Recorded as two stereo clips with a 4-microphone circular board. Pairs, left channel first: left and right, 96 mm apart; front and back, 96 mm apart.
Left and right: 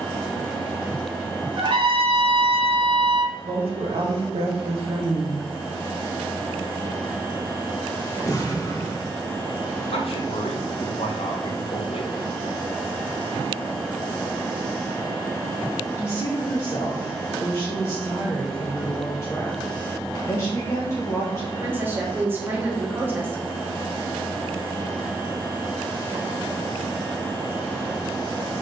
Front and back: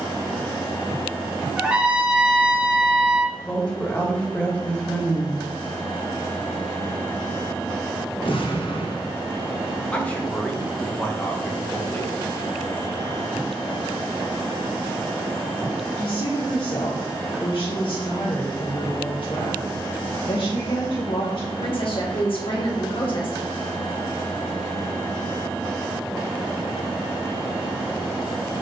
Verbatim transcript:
Both were out of breath with running. I'm too worried with one object only. She seated herself, though she was tired from her long travel, and she began to watch Princess Jacqueline's friend of the protest.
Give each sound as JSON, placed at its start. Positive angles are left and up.
{"t": 1.6, "sound": "a trumpet", "azimuth_deg": -100, "distance_m": 1.6}
{"t": 3.5, "sound": "a woman speaking", "azimuth_deg": -80, "distance_m": 1.5}
{"t": 8.2, "sound": "an explosion", "azimuth_deg": 30, "distance_m": 1.4}
{"t": 9.9, "sound": "a man speaking", "azimuth_deg": 75, "distance_m": 1.4}
{"t": 16.0, "sound": "a woman speaking", "azimuth_deg": 25, "distance_m": 0.9}
{"t": 21.5, "sound": "a woman speaking", "azimuth_deg": -20, "distance_m": 1.6}